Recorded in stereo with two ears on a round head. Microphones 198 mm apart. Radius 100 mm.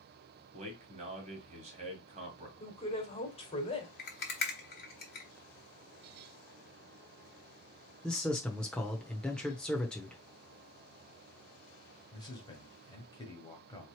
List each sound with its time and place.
0.5 s a man speaking: 30° right (ahead or behind), 2 m
2.6 s a woman speaking: 25° left (ahead or behind), 2.0 m
4.0 s a rattle: 45° left (ahead or behind), 2 m
8.0 s a man speaking: 5° left (ahead or behind), 0.8 m
12.1 s a man speaking: 15° left (ahead or behind), 1.9 m